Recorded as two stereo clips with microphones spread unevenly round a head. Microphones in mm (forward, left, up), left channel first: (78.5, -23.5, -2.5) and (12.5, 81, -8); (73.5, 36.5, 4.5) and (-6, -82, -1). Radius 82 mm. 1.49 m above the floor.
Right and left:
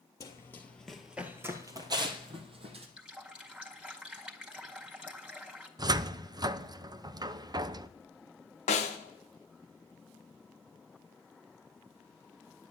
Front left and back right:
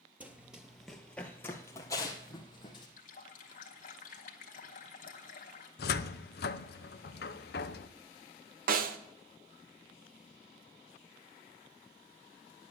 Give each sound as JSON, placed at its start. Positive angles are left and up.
{"t": 0.2, "sound": "running footsteps", "azimuth_deg": -50, "distance_m": 1.6}
{"t": 3.0, "sound": "a running tap", "azimuth_deg": 40, "distance_m": 1.8}
{"t": 5.8, "sound": "a cupboard door", "azimuth_deg": 65, "distance_m": 0.5}
{"t": 8.7, "sound": "a snare drum", "azimuth_deg": -105, "distance_m": 1.0}